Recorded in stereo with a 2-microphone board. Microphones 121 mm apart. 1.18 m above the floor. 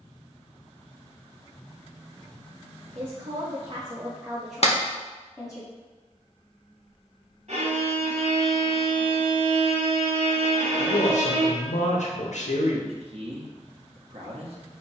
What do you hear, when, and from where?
3.0 s a woman speaking: 65° right (ahead or behind), 1.1 m; by 5.6 s 25° left (ahead or behind), 1.5 m
4.6 s a clap: 55° left (ahead or behind), 0.6 m
7.5 s a violin: 65° right (ahead or behind), 1.5 m
10.8 s a man speaking: 75° left (ahead or behind), 0.8 m
12.9 s a man speaking: 55° right (ahead or behind), 1.1 m